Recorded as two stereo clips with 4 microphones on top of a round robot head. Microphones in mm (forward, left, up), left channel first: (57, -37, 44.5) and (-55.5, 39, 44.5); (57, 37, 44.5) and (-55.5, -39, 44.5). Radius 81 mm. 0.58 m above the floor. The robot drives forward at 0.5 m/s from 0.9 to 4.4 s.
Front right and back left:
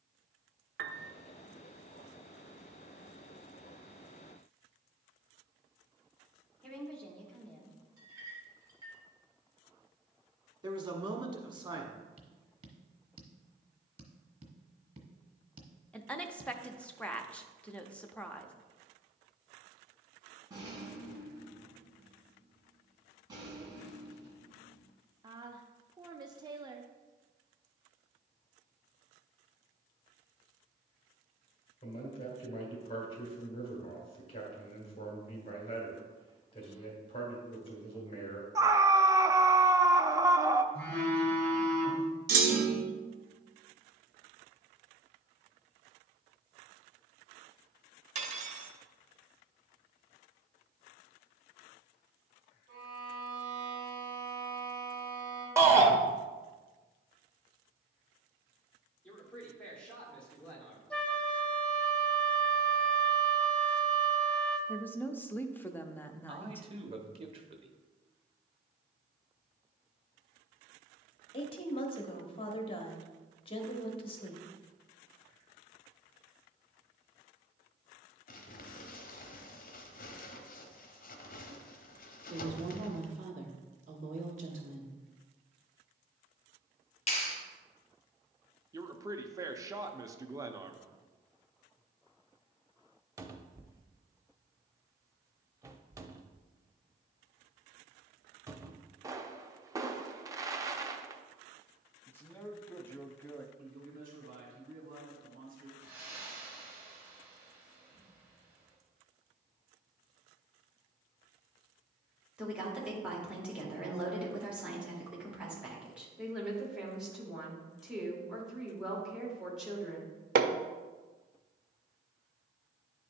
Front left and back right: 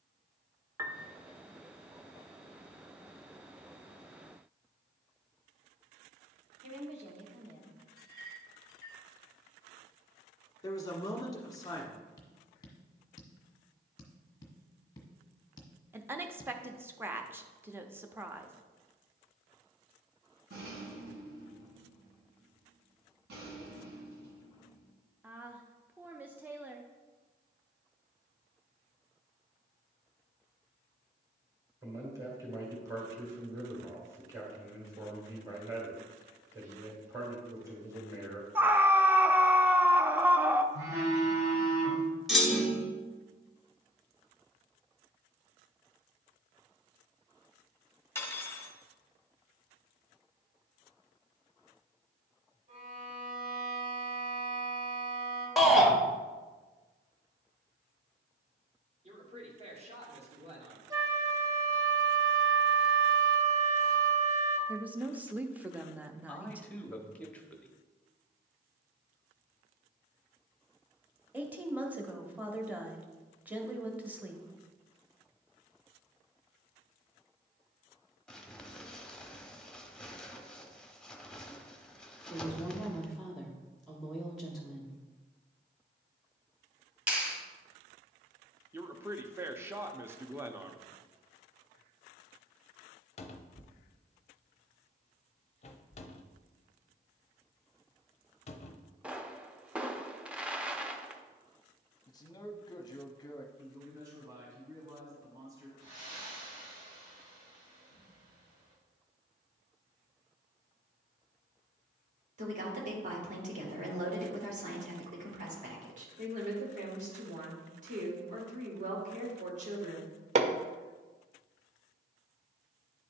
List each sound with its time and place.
0.8 s a piano: 140° left, 0.5 m; by 1.1 s 150° left, 0.6 m
6.6 s a woman speaking: 115° right, 1.6 m
8.0 s a clink: 150° right, 1.7 m
10.6 s a man speaking: 95° left, 1.3 m
12.2 s tapping: 100° left, 1.0 m
15.9 s a woman speaking: 100° right, 0.7 m
20.5 s a rattle: 150° right, 2 m
25.2 s a woman speaking: 150° left, 0.6 m
31.8 s a man speaking: 80° right, 2.5 m
38.5 s a scream: 160° left, 0.6 m
40.7 s a phone buzzing: 110° right, 3 m
42.3 s a clunk: 125° left, 1.2 m
48.1 s cutlery clinking: 105° left, 1.0 m
52.7 s a violin: 175° right, 3 m
55.6 s a shout: 130° left, 1.2 m
59.0 s a man speaking: 115° right, 2 m
60.9 s a flute: 110° right, 1.2 m
64.7 s a woman speaking: 85° right, 0.6 m
66.3 s a man speaking: 110° left, 1.1 m
71.3 s a woman speaking: 70° right, 1.1 m
78.3 s crumpling: 50° right, 0.8 m
82.3 s a woman speaking: 130° left, 1.2 m
87.1 s a clap: 70° right, 1.7 m
88.7 s a man speaking: 170° left, 0.7 m
93.2 s a cupboard door: 75° left, 0.5 m
99.0 s a pop: 145° left, 0.7 m
102.1 s a man speaking: 20° left, 0.7 m
103.6 s a man speaking: 150° left, 1.8 m
105.8 s breathing: 140° right, 3 m
112.4 s a woman speaking: 130° right, 2 m
116.2 s a woman speaking: 130° right, 2 m
120.3 s hammering: 170° left, 0.5 m